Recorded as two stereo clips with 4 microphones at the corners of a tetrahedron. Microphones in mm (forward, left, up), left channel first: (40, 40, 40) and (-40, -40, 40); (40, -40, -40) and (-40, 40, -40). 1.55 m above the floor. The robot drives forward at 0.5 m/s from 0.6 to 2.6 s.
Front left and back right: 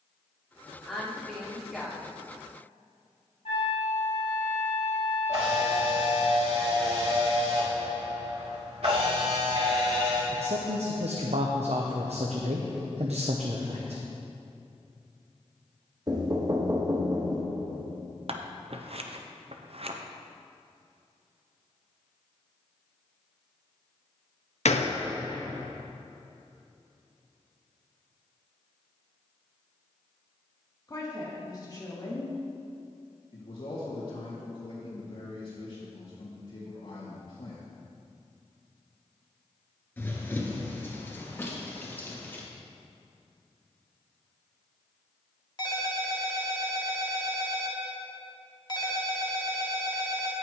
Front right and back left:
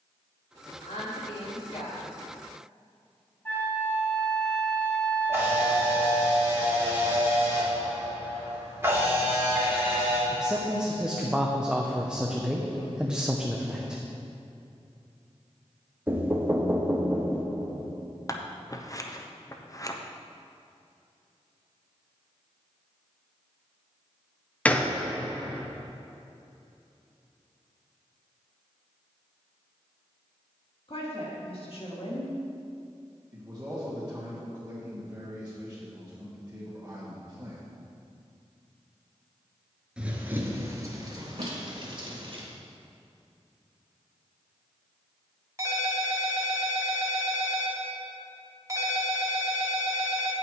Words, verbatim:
Unseen skies. Acceptance of this cabal is offer of such a date and to such an effect. Quite fair, Mister Sherwin. It was also the time for collecting the various vegetables from the Table Island plant.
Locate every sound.
0.8 s a woman speaking: 40° right, 3.5 m; by 2.1 s 50° right, 3 m
3.5 s a flute: 30° left, 3 m
5.3 s a camera shutter: 160° right, 3 m
10.3 s a man speaking: 145° right, 0.7 m
16.1 s knocking: 160° right, 0.9 m
18.3 s scissors: 105° right, 0.7 m
24.6 s a gunshot: 35° left, 0.7 m
30.9 s a woman speaking: 10° right, 2.5 m
33.3 s a man speaking: 60° left, 2.0 m
40.0 s running footsteps: 75° left, 1.6 m; by 42.4 s 115° left, 2.5 m
41.4 s a snare drum: 115° left, 1.4 m
45.6 s a ringtone: 85° left, 1.5 m